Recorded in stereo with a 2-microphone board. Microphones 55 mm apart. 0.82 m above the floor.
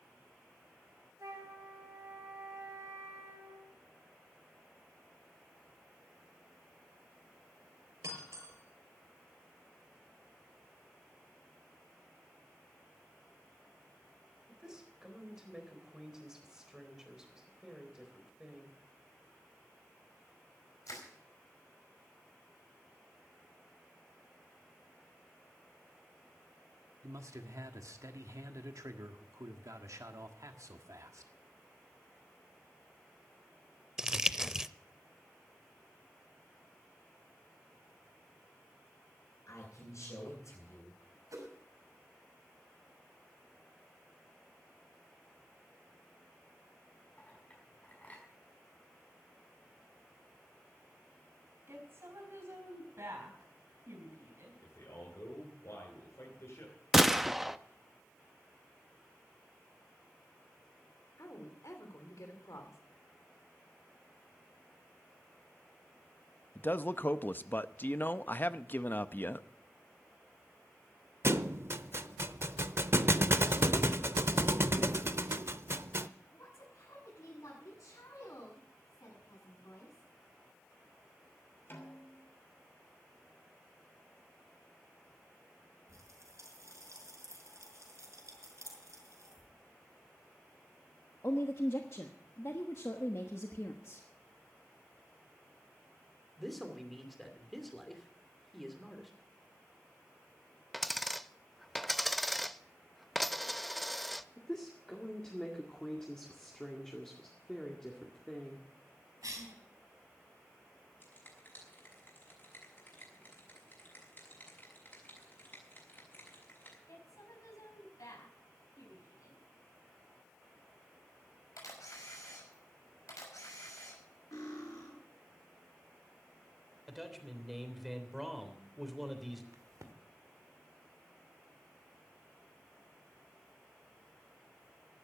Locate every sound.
1.2 s a flute: 75° right (ahead or behind), 6 m
8.0 s breaking glass: 60° right (ahead or behind), 6 m
14.5 s a woman speaking: 10° right (ahead or behind), 4 m
20.9 s crushing: 80° left, 4.5 m
27.0 s a man speaking: 70° right (ahead or behind), 1.5 m
34.0 s crumpling: 10° right (ahead or behind), 0.5 m
39.5 s a man speaking: 60° left (ahead or behind), 10 m
41.3 s a whoosh: 80° right, 6.5 m
47.2 s a clink: 25° left (ahead or behind), 5.5 m
51.7 s a woman speaking: 50° right (ahead or behind), 5.5 m
54.6 s a man speaking: 55° left (ahead or behind), 9 m
56.9 s a gunshot: 5° right (ahead or behind), 0.6 m
61.2 s a woman speaking: 70° left (ahead or behind), 3.5 m
66.5 s a man speaking: 35° left (ahead or behind), 0.7 m
71.2 s a thud: 50° right (ahead or behind), 0.7 m
76.3 s a woman speaking: 65° left (ahead or behind), 8 m
81.7 s a snare drum: 40° left (ahead or behind), 3 m
85.9 s a pop: 70° right (ahead or behind), 6 m
91.2 s a woman speaking: 50° left (ahead or behind), 1.2 m
96.4 s a man speaking: centre (ahead or behind), 2.5 m
100.7 s a dropped coin: centre (ahead or behind), 0.6 m
104.4 s a woman speaking: 15° left (ahead or behind), 2 m
109.2 s a cough: 85° right, 5 m
111.0 s a finger snap: 40° left (ahead or behind), 6 m
116.9 s a woman speaking: 85° left, 5.5 m
121.6 s a camera shutter: 80° left, 6 m
124.3 s cutlery clinking: 80° left, 7.5 m
126.9 s a man speaking: centre (ahead or behind), 3 m
129.5 s a crack: 80° right, 1.7 m